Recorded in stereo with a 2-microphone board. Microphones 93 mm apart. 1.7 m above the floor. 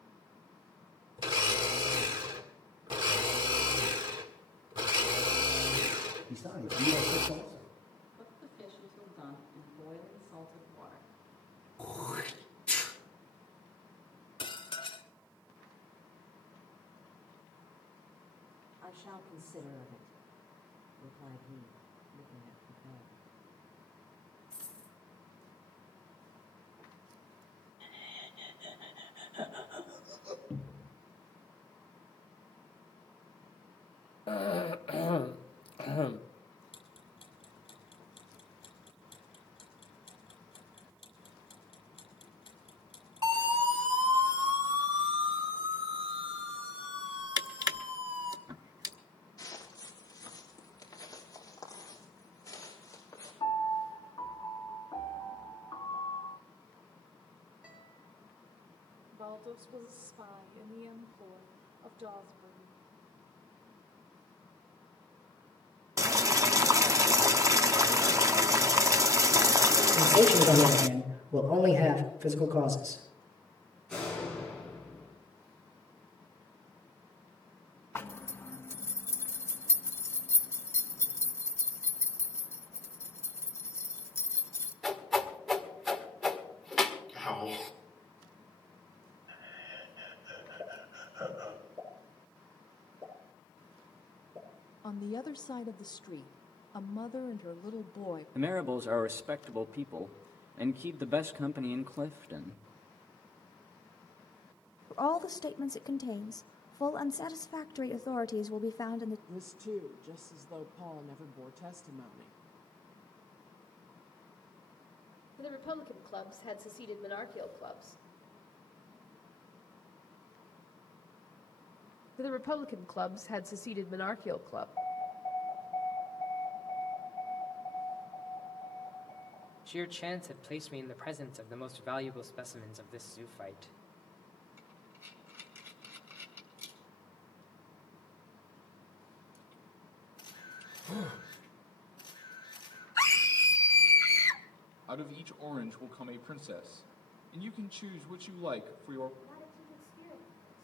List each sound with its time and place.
1.2 s a blender: 65° right (ahead or behind), 2 m
6.3 s a man speaking: 35° right (ahead or behind), 3.5 m
8.1 s a woman speaking: 10° right (ahead or behind), 5 m
11.8 s throat clearing: 10° left (ahead or behind), 3 m
14.4 s dishes clattering: 75° left (ahead or behind), 3 m
18.8 s a woman speaking: 30° right (ahead or behind), 2 m
24.5 s a dropped coin: 10° left (ahead or behind), 3 m
27.8 s laughter: 80° right, 1.9 m
30.5 s a cupboard door: 15° left (ahead or behind), 0.7 m
34.3 s a cough: 75° left (ahead or behind), 0.7 m
36.7 s ticking: 75° left (ahead or behind), 7 m
43.2 s a siren: 55° right (ahead or behind), 6.5 m; by 48.4 s 80° right, 5 m
47.4 s crushing: 45° right (ahead or behind), 1.0 m
49.4 s footsteps: 45° left (ahead or behind), 2.5 m; by 53.3 s 35° left (ahead or behind), 6 m
53.4 s a piano: 60° left (ahead or behind), 5 m
57.6 s a guitar: 10° right (ahead or behind), 7 m
59.1 s a woman speaking: 75° right (ahead or behind), 2 m
66.0 s boiling: 35° right (ahead or behind), 0.6 m
69.9 s a man speaking: 35° right (ahead or behind), 7 m
73.9 s a door slam: 5° left (ahead or behind), 10 m
78.0 s a zipper: 25° left (ahead or behind), 1.2 m
84.8 s a whoosh: centre (ahead or behind), 1.9 m
89.3 s laughter: 45° right (ahead or behind), 8.5 m
90.6 s a pop: 40° right (ahead or behind), 7 m
94.8 s a woman speaking: 50° left (ahead or behind), 0.7 m
98.3 s a man speaking: 25° right (ahead or behind), 0.9 m
104.9 s a woman speaking: 45° left (ahead or behind), 0.7 m
109.3 s a woman speaking: 25° right (ahead or behind), 0.6 m
115.4 s a woman speaking: 75° left (ahead or behind), 2 m
122.2 s a woman speaking: 35° left (ahead or behind), 0.6 m
124.8 s an alarm: 35° left (ahead or behind), 9.5 m
129.7 s a man speaking: centre (ahead or behind), 1.2 m
134.6 s breathing: 25° right (ahead or behind), 1.9 m
140.2 s a camera shutter: 55° left (ahead or behind), 7 m
143.0 s a scream: 35° left (ahead or behind), 1.3 m
144.9 s a man speaking: 60° right (ahead or behind), 1.3 m
149.2 s a woman speaking: 35° left (ahead or behind), 9.5 m